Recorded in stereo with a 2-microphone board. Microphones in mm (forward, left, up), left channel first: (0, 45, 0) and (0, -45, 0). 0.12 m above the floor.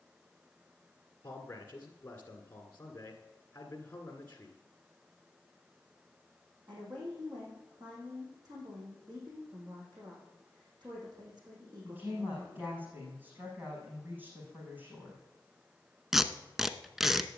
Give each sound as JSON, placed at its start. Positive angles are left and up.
{"t": 1.2, "sound": "a man speaking", "side_deg": 20, "distance_m": 1.8}
{"t": 6.7, "sound": "a woman speaking", "side_deg": -55, "distance_m": 7.0}
{"t": 11.8, "sound": "a woman speaking", "side_deg": -25, "distance_m": 7.0}
{"t": 16.1, "sound": "tape being pulled", "side_deg": -5, "distance_m": 0.6}